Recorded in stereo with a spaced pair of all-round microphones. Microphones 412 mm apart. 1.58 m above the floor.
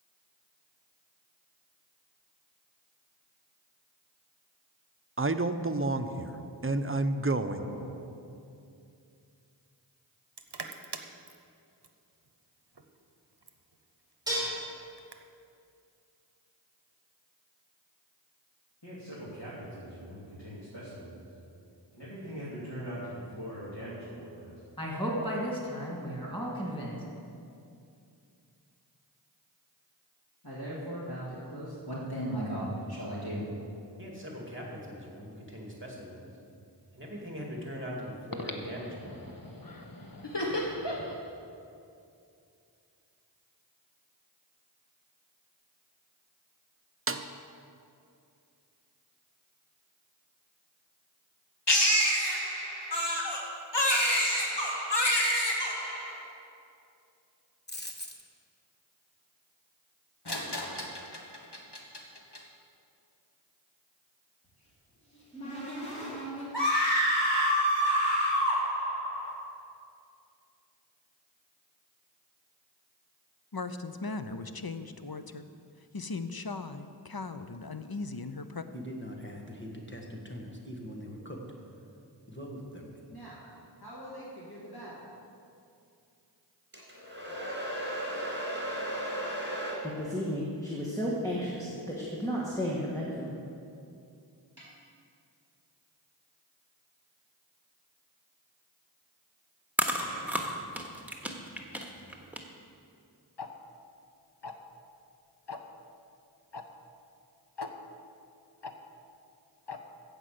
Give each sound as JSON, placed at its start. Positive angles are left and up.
{"t": 5.2, "sound": "a man speaking", "side_deg": -30, "distance_m": 0.5}
{"t": 10.4, "sound": "crushing", "side_deg": -65, "distance_m": 0.8}
{"t": 14.3, "sound": "dishes clattering", "side_deg": -10, "distance_m": 3.5}
{"t": 18.8, "sound": "a man speaking", "side_deg": 75, "distance_m": 3.0}
{"t": 24.8, "sound": "a man speaking", "side_deg": 10, "distance_m": 2.5}
{"t": 30.4, "sound": "a man speaking", "side_deg": 60, "distance_m": 2.0}
{"t": 31.9, "sound": "a man speaking", "side_deg": 60, "distance_m": 3.5}
{"t": 34.0, "sound": "a man speaking", "side_deg": -30, "distance_m": 2.5}
{"t": 38.3, "sound": "breathing", "side_deg": 50, "distance_m": 0.8}
{"t": 40.2, "sound": "laughter", "side_deg": 75, "distance_m": 1.2}
{"t": 47.1, "sound": "a snare drum", "side_deg": -30, "distance_m": 0.5}
{"t": 51.7, "sound": "a baby crying", "side_deg": 70, "distance_m": 1.5}
{"t": 57.7, "sound": "a dropped coin", "side_deg": 25, "distance_m": 0.9}
{"t": 60.2, "sound": "a rattle", "side_deg": 65, "distance_m": 1.3}
{"t": 64.4, "sound": "a cupboard door", "side_deg": 15, "distance_m": 3.5}
{"t": 66.5, "sound": "a scream", "side_deg": 60, "distance_m": 4.5}
{"t": 73.5, "sound": "a woman speaking", "side_deg": 55, "distance_m": 0.6}
{"t": 78.7, "sound": "a man speaking", "side_deg": 25, "distance_m": 1.5}
{"t": 83.1, "sound": "a woman speaking", "side_deg": 60, "distance_m": 2.0}
{"t": 86.7, "sound": "a hair dryer", "side_deg": -25, "distance_m": 3.0}
{"t": 89.8, "sound": "a woman speaking", "side_deg": 10, "distance_m": 1.4}
{"t": 94.6, "sound": "a snare drum", "side_deg": 60, "distance_m": 4.5}
{"t": 99.8, "sound": "chewing", "side_deg": -5, "distance_m": 1.0}
{"t": 103.4, "sound": "ticking", "side_deg": 65, "distance_m": 0.7}